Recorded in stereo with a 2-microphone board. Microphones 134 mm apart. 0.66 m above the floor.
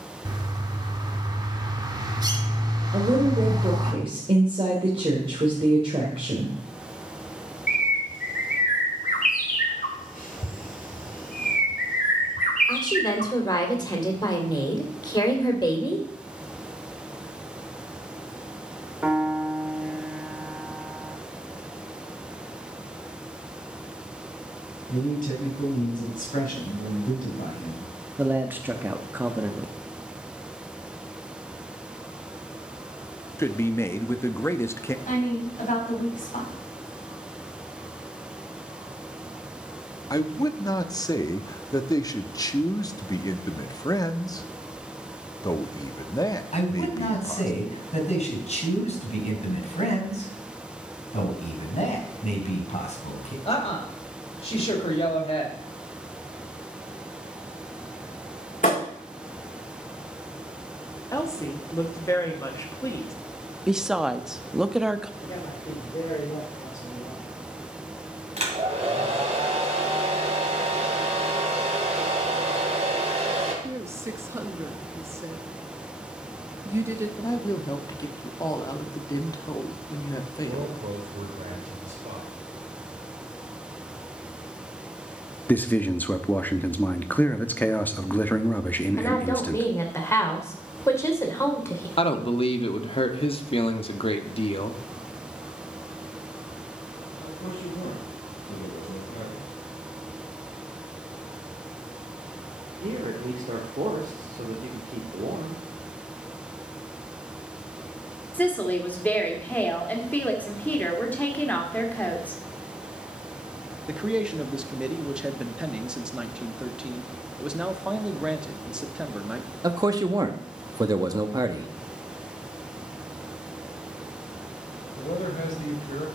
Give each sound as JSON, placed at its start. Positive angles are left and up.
{"t": 0.2, "sound": "a bird", "side_deg": -30, "distance_m": 1.9}
{"t": 2.9, "sound": "a woman speaking", "side_deg": -40, "distance_m": 2.5}
{"t": 7.7, "sound": "a bird", "side_deg": 80, "distance_m": 1.7}
{"t": 12.7, "sound": "a woman speaking", "side_deg": 30, "distance_m": 2.5}
{"t": 19.0, "sound": "a piano", "side_deg": -10, "distance_m": 1.1}
{"t": 24.9, "sound": "a man speaking", "side_deg": 80, "distance_m": 5.5}
{"t": 28.2, "sound": "a man speaking", "side_deg": -15, "distance_m": 0.9}
{"t": 33.4, "sound": "a man speaking", "side_deg": 20, "distance_m": 0.6}
{"t": 35.1, "sound": "a woman speaking", "side_deg": 75, "distance_m": 4.0}
{"t": 40.1, "sound": "a man speaking", "side_deg": 25, "distance_m": 0.8}
{"t": 46.5, "sound": "a man speaking", "side_deg": 60, "distance_m": 4.0}
{"t": 53.5, "sound": "a woman speaking", "side_deg": 50, "distance_m": 3.0}
{"t": 58.6, "sound": "a thud", "side_deg": 75, "distance_m": 5.0}
{"t": 61.1, "sound": "a woman speaking", "side_deg": 25, "distance_m": 1.4}
{"t": 63.7, "sound": "a woman speaking", "side_deg": -5, "distance_m": 0.6}
{"t": 65.2, "sound": "a man speaking", "side_deg": 35, "distance_m": 2.5}
{"t": 68.4, "sound": "a hair dryer", "side_deg": -50, "distance_m": 2.5}
{"t": 73.6, "sound": "a woman speaking", "side_deg": -20, "distance_m": 1.1}
{"t": 77.2, "sound": "a woman speaking", "side_deg": 30, "distance_m": 1.0}
{"t": 80.5, "sound": "a man speaking", "side_deg": -65, "distance_m": 3.5}
{"t": 85.5, "sound": "a man speaking", "side_deg": 15, "distance_m": 0.8}
{"t": 89.0, "sound": "a woman speaking", "side_deg": 20, "distance_m": 2.0}
{"t": 92.0, "sound": "a man speaking", "side_deg": 45, "distance_m": 1.0}
{"t": 97.2, "sound": "a man speaking", "side_deg": 75, "distance_m": 4.5}
{"t": 102.8, "sound": "a man speaking", "side_deg": -65, "distance_m": 1.5}
{"t": 108.3, "sound": "a woman speaking", "side_deg": 10, "distance_m": 2.0}
{"t": 113.9, "sound": "a man speaking", "side_deg": -5, "distance_m": 0.9}
{"t": 119.6, "sound": "a man speaking", "side_deg": -25, "distance_m": 0.8}
{"t": 125.0, "sound": "a man speaking", "side_deg": 65, "distance_m": 3.0}